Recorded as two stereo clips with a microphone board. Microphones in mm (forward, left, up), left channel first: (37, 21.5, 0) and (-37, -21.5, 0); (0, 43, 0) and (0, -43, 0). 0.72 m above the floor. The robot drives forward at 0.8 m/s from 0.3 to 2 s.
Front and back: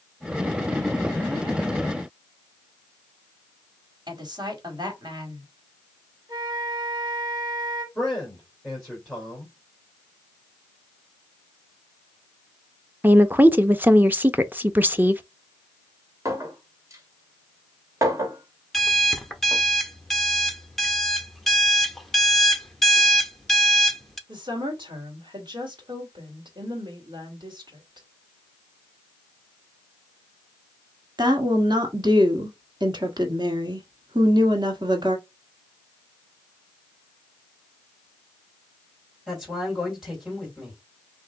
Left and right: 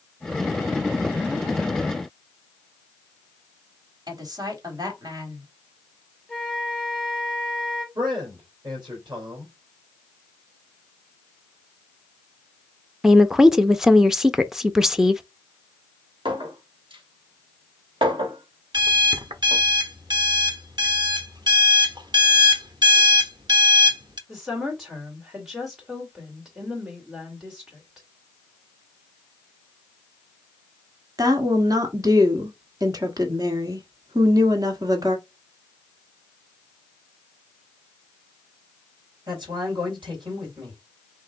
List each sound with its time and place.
4.1 s a woman speaking: 125° right, 2 m
6.3 s a flute: straight behind, 2.5 m
8.0 s a man speaking: 60° right, 2.5 m
13.0 s a woman speaking: 170° right, 0.5 m
16.2 s a clink: 95° right, 1.7 m
18.7 s an alarm clock: 60° right, 0.8 m
24.3 s a woman speaking: 175° right, 2 m
31.2 s a woman speaking: 125° right, 1.6 m
39.3 s a man speaking: 65° right, 3.5 m